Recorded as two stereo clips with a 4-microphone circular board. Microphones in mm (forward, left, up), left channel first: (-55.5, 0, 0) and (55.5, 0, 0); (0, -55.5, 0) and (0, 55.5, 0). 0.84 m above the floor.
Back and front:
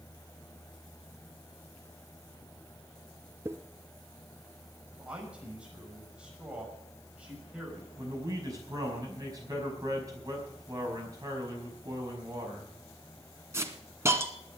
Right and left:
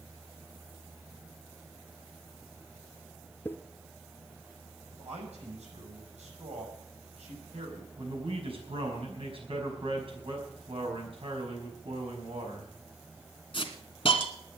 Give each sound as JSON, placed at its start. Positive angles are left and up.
{"t": 3.5, "sound": "footsteps", "azimuth_deg": -40, "distance_m": 0.9}
{"t": 4.9, "sound": "a man speaking", "azimuth_deg": 80, "distance_m": 6.0}
{"t": 8.0, "sound": "a man speaking", "azimuth_deg": 55, "distance_m": 5.5}
{"t": 13.5, "sound": "a hiss", "azimuth_deg": -60, "distance_m": 1.4}